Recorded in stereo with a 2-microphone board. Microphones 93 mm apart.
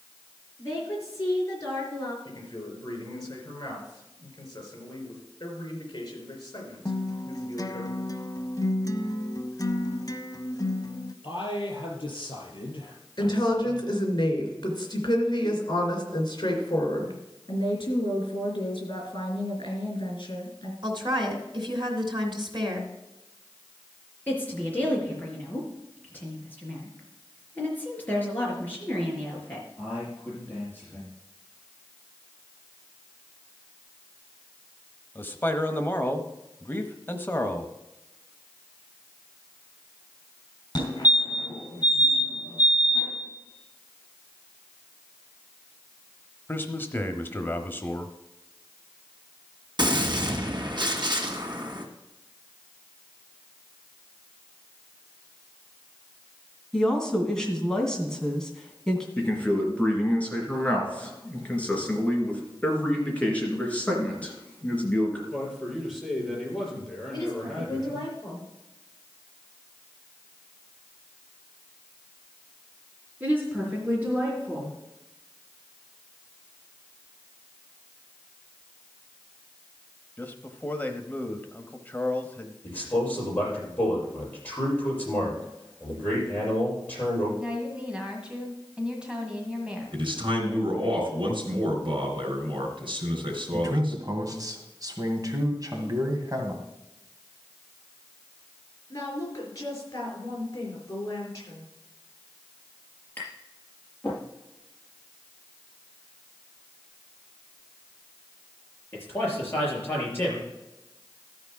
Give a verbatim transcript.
They could see the dark lump. You can feel it breathing inside your mouth, inconsistently with every indication of excitement visibly heard. I have decided... Intelligence is innate, but stupidity is honest and straightforward. And they too rode four days without finding of any adventure. I'll try it, if you have the time to spare. It's to be a daily paper, you know, continued Mister Merrick. And it seems there's a lot of machinery in the outfit. I couldn't answer him. A spider on the morrow, grief and sorrow. Christmas Day, Mister Vavasor. He also issues licenses in... You can feel it breathing inside your mouth, inconsistently with every indication of excitement. It's Neil. But for you to say that he wasn't there and never had been. It is delightful. It is perfectly delightful. Just before they had moved, Uncle Charles had... The explosive electric bullet went true to its mark, and the great animal turned over... Now you're Lena, aren't you? And you're Tony, and you're Mary. It is time we were off once more, Bob, I remarked as soon as I saw Between this. The posts swing two Chanduri hammer. Now look at just that one thing of the lantern. It's twice the size of Tiny Tim.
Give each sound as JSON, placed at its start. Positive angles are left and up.
{"t": 0.6, "sound": "a woman speaking", "side_deg": 35, "distance_m": 5.5}
{"t": 2.2, "sound": "a man speaking", "side_deg": 40, "distance_m": 4.5}
{"t": 6.8, "sound": "a guitar", "side_deg": 40, "distance_m": 0.8}
{"t": 11.2, "sound": "a man speaking", "side_deg": 60, "distance_m": 4.5}
{"t": 13.2, "sound": "a woman speaking", "side_deg": 45, "distance_m": 3.0}
{"t": 17.5, "sound": "a woman speaking", "side_deg": 60, "distance_m": 3.0}
{"t": 20.8, "sound": "a woman speaking", "side_deg": -55, "distance_m": 2.5}
{"t": 24.3, "sound": "a woman speaking", "side_deg": 20, "distance_m": 4.5}
{"t": 29.8, "sound": "a man speaking", "side_deg": 20, "distance_m": 5.5}
{"t": 35.1, "sound": "a man speaking", "side_deg": 20, "distance_m": 1.0}
{"t": 40.8, "sound": "a fire alarm", "side_deg": 40, "distance_m": 4.0}
{"t": 46.5, "sound": "a man speaking", "side_deg": 20, "distance_m": 1.0}
{"t": 49.8, "sound": "a gunshot", "side_deg": -55, "distance_m": 1.9}
{"t": 56.7, "sound": "a woman speaking", "side_deg": 5, "distance_m": 2.5}
{"t": 59.2, "sound": "a man speaking", "side_deg": 15, "distance_m": 3.0}
{"t": 65.3, "sound": "a man speaking", "side_deg": 5, "distance_m": 4.5}
{"t": 67.1, "sound": "a woman speaking", "side_deg": 40, "distance_m": 6.5}
{"t": 73.2, "sound": "a woman speaking", "side_deg": -10, "distance_m": 3.5}
{"t": 80.2, "sound": "a man speaking", "side_deg": 20, "distance_m": 0.9}
{"t": 82.6, "sound": "a man speaking", "side_deg": 20, "distance_m": 6.0}
{"t": 87.4, "sound": "a woman speaking", "side_deg": -10, "distance_m": 2.0}
{"t": 89.9, "sound": "a man speaking", "side_deg": -60, "distance_m": 3.0}
{"t": 93.5, "sound": "a man speaking", "side_deg": -40, "distance_m": 2.0}
{"t": 98.9, "sound": "a woman speaking", "side_deg": 40, "distance_m": 4.5}
{"t": 103.2, "sound": "tapping", "side_deg": 20, "distance_m": 5.5}
{"t": 108.9, "sound": "a man speaking", "side_deg": 25, "distance_m": 5.0}